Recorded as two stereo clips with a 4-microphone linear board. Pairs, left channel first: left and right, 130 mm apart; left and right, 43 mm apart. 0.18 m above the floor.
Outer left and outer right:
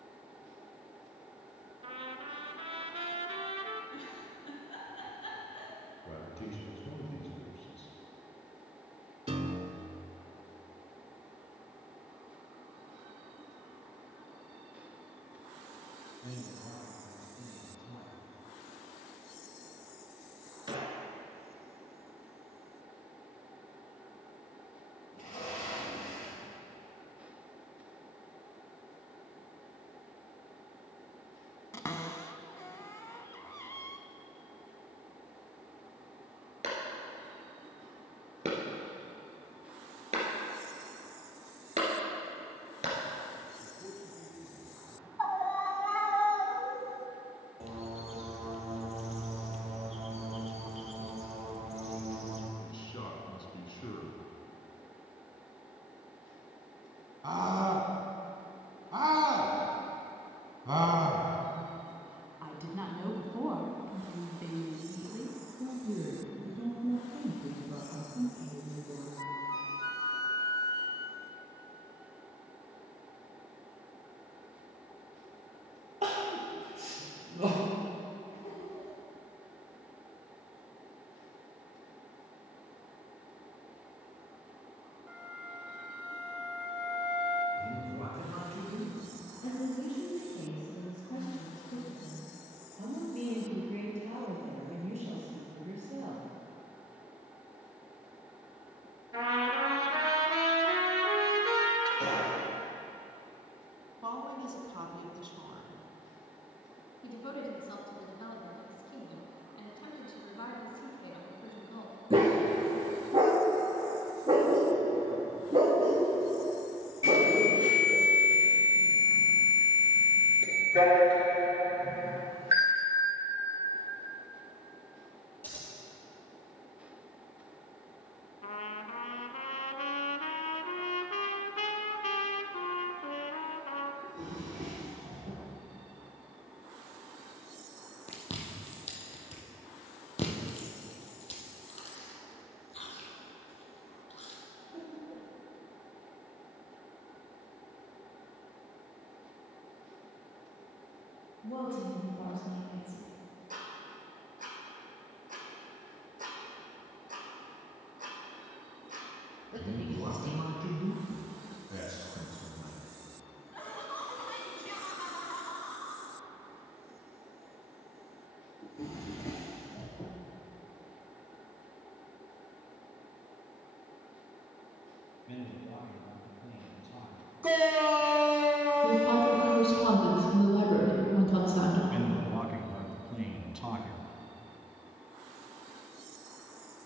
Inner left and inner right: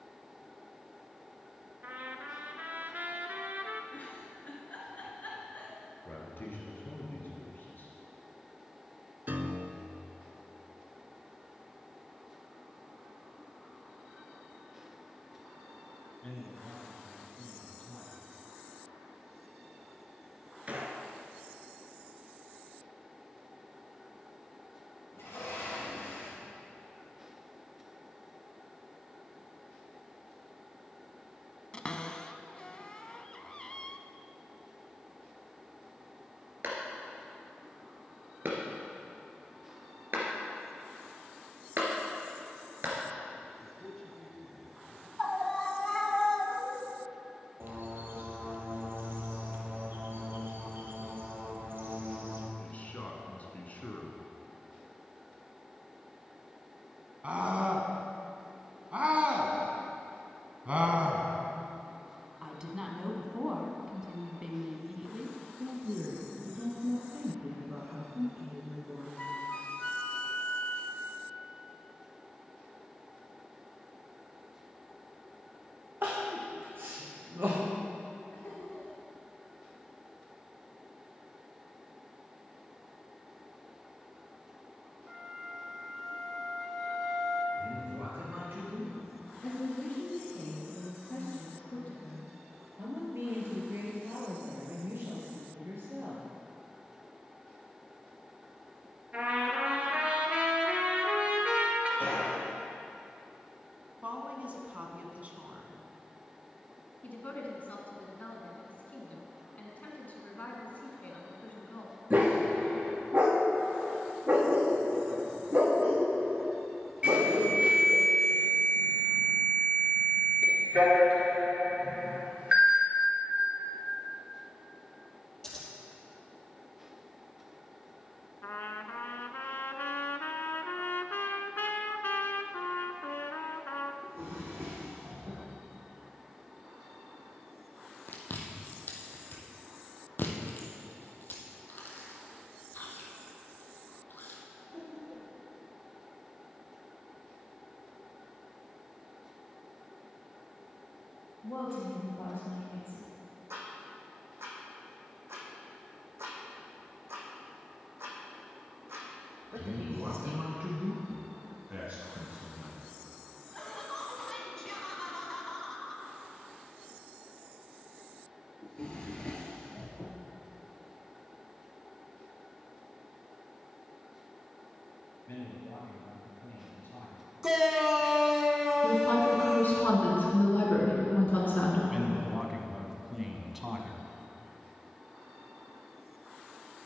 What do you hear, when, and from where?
1.8 s a trumpet: 45° right (ahead or behind), 0.8 m
3.9 s a giggle: 45° left (ahead or behind), 2.0 m
6.0 s a man speaking: 55° left (ahead or behind), 2.5 m
9.3 s a piano: 50° right (ahead or behind), 0.7 m
16.2 s a man speaking: 30° left (ahead or behind), 2.5 m
20.7 s a gunshot: 35° right (ahead or behind), 1.1 m
25.1 s a sliding door: 75° left (ahead or behind), 4 m
31.7 s a cupboard door: 20° left (ahead or behind), 0.5 m
36.6 s a clap: 55° right (ahead or behind), 2.5 m
43.6 s a man speaking: 10° left (ahead or behind), 1.4 m
45.2 s a scream: 10° left (ahead or behind), 1.0 m
47.6 s a bird: 60° right (ahead or behind), 1.2 m
52.6 s a man speaking: 40° left (ahead or behind), 1.5 m
57.2 s a scream: 30° right (ahead or behind), 1.4 m
62.4 s a woman speaking: 15° right (ahead or behind), 1.1 m
65.6 s a woman speaking: 35° right (ahead or behind), 1.7 m
69.2 s a flute: 30° left (ahead or behind), 0.5 m
76.0 s crying: 55° right (ahead or behind), 2.5 m
78.3 s laughter: 60° left (ahead or behind), 3 m
85.1 s a flute: 10° right (ahead or behind), 1.0 m
87.5 s a man speaking: 55° right (ahead or behind), 4 m
89.4 s a woman speaking: 50° left (ahead or behind), 3 m
92.8 s a woman speaking: 60° right (ahead or behind), 3 m
99.1 s a trumpet: 30° right (ahead or behind), 1.7 m
102.0 s a gunshot: 50° left (ahead or behind), 3.5 m
104.0 s a woman speaking: 35° right (ahead or behind), 1.3 m
107.0 s a woman speaking: 40° left (ahead or behind), 1.7 m
112.1 s a dog barking: 40° right (ahead or behind), 4 m
117.0 s an alarm: 35° right (ahead or behind), 4.5 m
125.4 s scissors: 10° left (ahead or behind), 2.5 m
128.4 s a trumpet: 60° left (ahead or behind), 0.5 m
134.0 s a drawer: 75° right (ahead or behind), 3 m
138.1 s chewing: 55° left (ahead or behind), 1.5 m
144.6 s laughter: 20° right (ahead or behind), 2.5 m
151.4 s a woman speaking: 75° left (ahead or behind), 4.5 m
153.5 s ticking: 80° right, 1.8 m
159.6 s a man speaking: 40° right (ahead or behind), 1.3 m
163.5 s laughter: 10° left (ahead or behind), 1.4 m
168.6 s a drawer: 25° left (ahead or behind), 1.7 m
175.3 s a man speaking: 60° left (ahead or behind), 3 m
177.4 s a shout: 10° right (ahead or behind), 1.1 m
178.8 s a woman speaking: 50° left (ahead or behind), 2.5 m
181.9 s a man speaking: 5° right (ahead or behind), 1.1 m